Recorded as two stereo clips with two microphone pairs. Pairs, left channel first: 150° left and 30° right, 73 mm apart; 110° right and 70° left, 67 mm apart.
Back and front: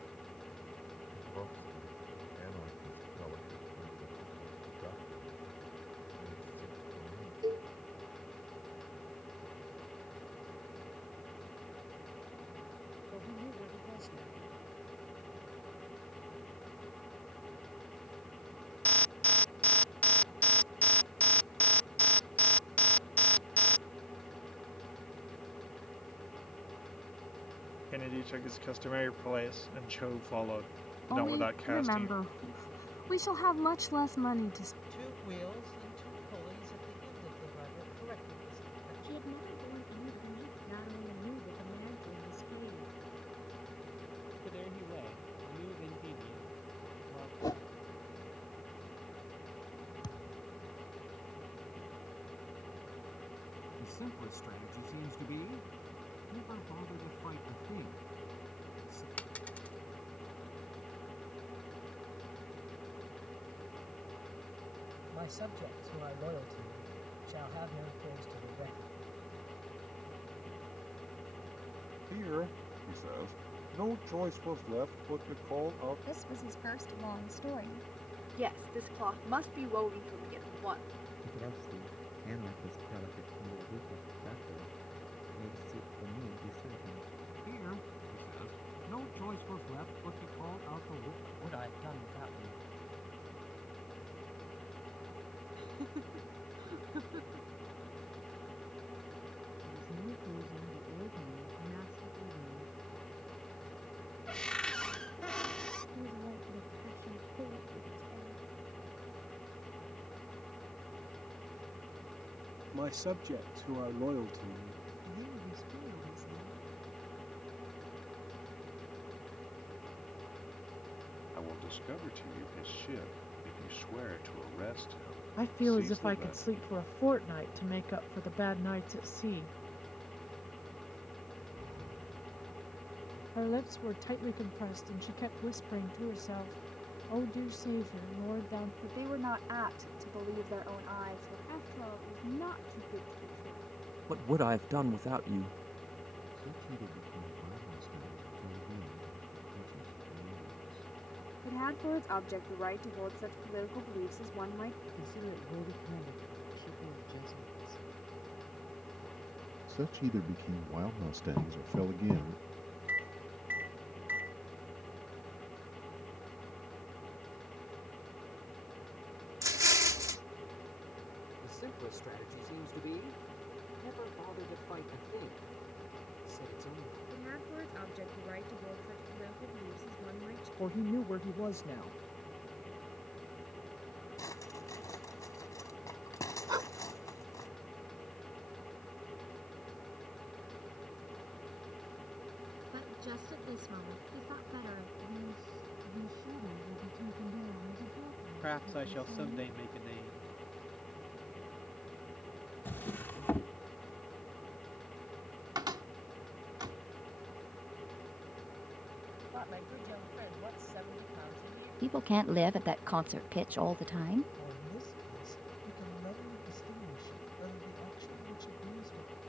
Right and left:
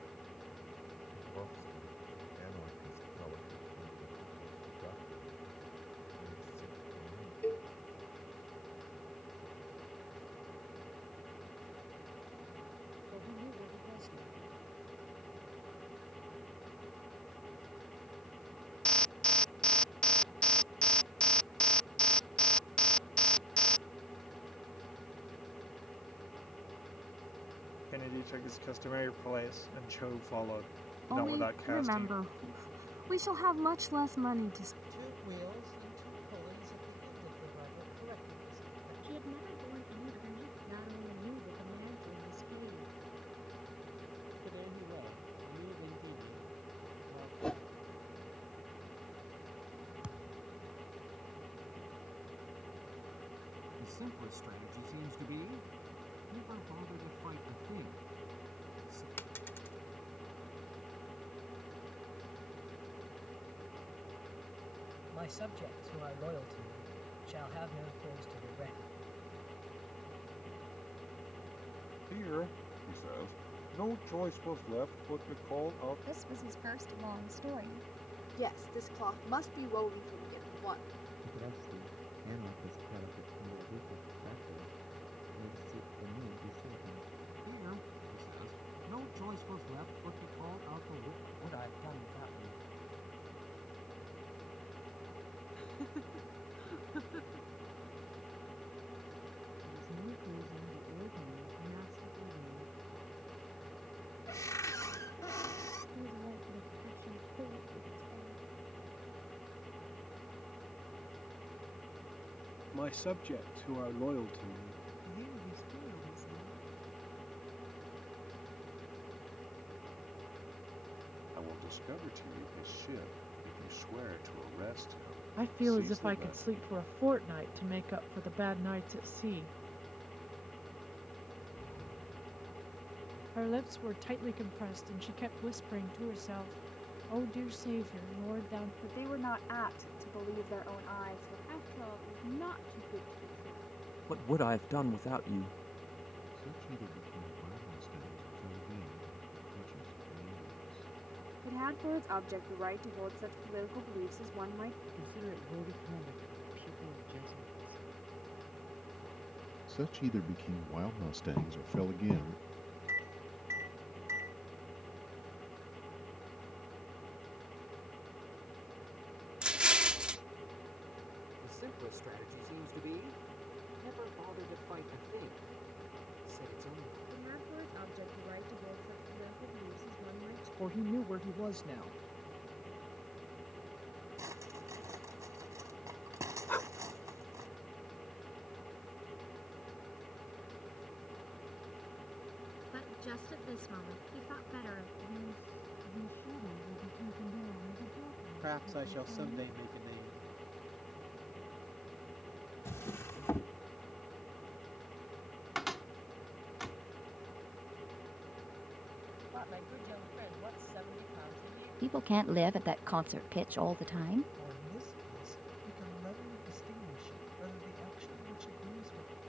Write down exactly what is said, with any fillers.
Box é nóis, calma aqui, tá? Kennedy took his customary place, and Cho followed, not without casting. Remember, we shall have much less money to spend. Two wheels and two pulleys at the end of the rudder corrected this defect. She had never borne anything, not only knew that the man thing was free. So there he lay, a new ingredient. Well, the simplest strategy seems to be never bother to fight the thing. My subjects who are loyal to me shall have no cause to regret it. Here, he says, no choice was left but to call out. This was his first long story. Yes, this cloth must be woven for me at once. Здравствуй, anarchist delegate from the Aruka factory. Made a seat for me beside him. Here, he says, no choice was left but to call out the wolf. What would I have done without you? There is no opposing the old man's masterful ways. He was right to the pressing cold with its head. My subjects who are loyal to me. They will be spoiled, he says. I will discover to you his ship if you swear to arrest him. I feel as if I could sleep for a fortnight to make up for the bad nights at sea. Her lips were tightly compressed, and she kept whispering to herself, "Oh, dear Savior, Lord, thou..." But they were not apt to believe their own eyes. After all, it was not too good to be true. What would I have done without you? So Cheetah became violent stones drove in the creature's frameworks. It had for its object the right to hold such political beliefs as one might consider it worthy conduct for the people of Jesuits. Such either became wild mustangs or fell again. The simplest strategy seems to be never bother to fight a thing. Said its owner. It had for its object the right to hold such political beliefs as one might. For he knew where he was now. But just at this moment, he thought better of this. The city will be taken down as a fortress. Perhaps I shall someday make a name. My good young friend wants seventy pounds a week. People can't live at that concert pitch all the time. Or in this case, you can readily distinguish whether the action which agrees with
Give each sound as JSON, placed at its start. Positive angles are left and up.
{"t": 1.1, "sound": "a man speaking", "azimuth_deg": -150}
{"t": 7.4, "sound": "a cowbell", "azimuth_deg": -40}
{"t": 13.1, "sound": "a woman speaking", "azimuth_deg": 60}
{"t": 18.9, "sound": "an alarm", "azimuth_deg": -170}
{"t": 27.9, "sound": "a man speaking", "azimuth_deg": -135}
{"t": 31.1, "sound": "a woman speaking", "azimuth_deg": 110}
{"t": 34.9, "sound": "a man speaking", "azimuth_deg": 70}
{"t": 39.0, "sound": "a woman speaking", "azimuth_deg": 145}
{"t": 40.7, "sound": "a woman speaking", "azimuth_deg": 100}
{"t": 44.5, "sound": "a man speaking", "azimuth_deg": 70}
{"t": 47.4, "sound": "a whoosh", "azimuth_deg": 175}
{"t": 50.0, "sound": "a thud", "azimuth_deg": 145}
{"t": 53.8, "sound": "a man speaking", "azimuth_deg": 105}
{"t": 59.2, "sound": "a dropped coin", "azimuth_deg": -150}
{"t": 65.1, "sound": "a man speaking", "azimuth_deg": -10}
{"t": 72.1, "sound": "a man speaking", "azimuth_deg": -70}
{"t": 76.1, "sound": "a woman speaking", "azimuth_deg": 105}
{"t": 78.4, "sound": "a woman speaking", "azimuth_deg": -100}
{"t": 81.2, "sound": "a man speaking", "azimuth_deg": 60}
{"t": 87.5, "sound": "a man speaking", "azimuth_deg": 85}
{"t": 91.2, "sound": "a man speaking", "azimuth_deg": -135}
{"t": 95.6, "sound": "laughter", "azimuth_deg": -35}
{"t": 99.6, "sound": "a woman speaking", "azimuth_deg": 45}
{"t": 104.3, "sound": "a cupboard door", "azimuth_deg": -135}
{"t": 106.0, "sound": "a woman speaking", "azimuth_deg": 20}
{"t": 112.7, "sound": "a man speaking", "azimuth_deg": -40}
{"t": 115.0, "sound": "a woman speaking", "azimuth_deg": -60}
{"t": 121.3, "sound": "a man speaking", "azimuth_deg": 80}
{"t": 125.4, "sound": "a woman speaking", "azimuth_deg": 110}
{"t": 131.6, "sound": "a sliding door", "azimuth_deg": -50}
{"t": 133.3, "sound": "a woman speaking", "azimuth_deg": 160}
{"t": 138.8, "sound": "a woman speaking", "azimuth_deg": -65}
{"t": 141.5, "sound": "a woman speaking", "azimuth_deg": -170}
{"t": 144.1, "sound": "a man speaking", "azimuth_deg": -75}
{"t": 146.3, "sound": "a man speaking", "azimuth_deg": -30}
{"t": 151.4, "sound": "a woman speaking", "azimuth_deg": 105}
{"t": 154.9, "sound": "a woman speaking", "azimuth_deg": 140}
{"t": 159.7, "sound": "a man speaking", "azimuth_deg": -25}
{"t": 161.4, "sound": "knocking", "azimuth_deg": -140}
{"t": 162.9, "sound": "a microwave", "azimuth_deg": 30}
{"t": 169.4, "sound": "an explosion", "azimuth_deg": 0}
{"t": 171.4, "sound": "a man speaking", "azimuth_deg": 110}
{"t": 177.1, "sound": "a woman speaking", "azimuth_deg": 55}
{"t": 180.6, "sound": "a woman speaking", "azimuth_deg": 180}
{"t": 184.2, "sound": "a drawer", "azimuth_deg": 110}
{"t": 186.5, "sound": "breathing", "azimuth_deg": -50}
{"t": 192.7, "sound": "a woman speaking", "azimuth_deg": -35}
{"t": 195.0, "sound": "a woman speaking", "azimuth_deg": -50}
{"t": 198.4, "sound": "a man speaking", "azimuth_deg": 80}
{"t": 202.7, "sound": "a drawer", "azimuth_deg": -150}
{"t": 205.6, "sound": "a cupboard door", "azimuth_deg": -15}
{"t": 209.3, "sound": "a woman speaking", "azimuth_deg": 20}
{"t": 211.8, "sound": "a woman speaking", "azimuth_deg": 25}
{"t": 214.4, "sound": "a woman speaking", "azimuth_deg": 150}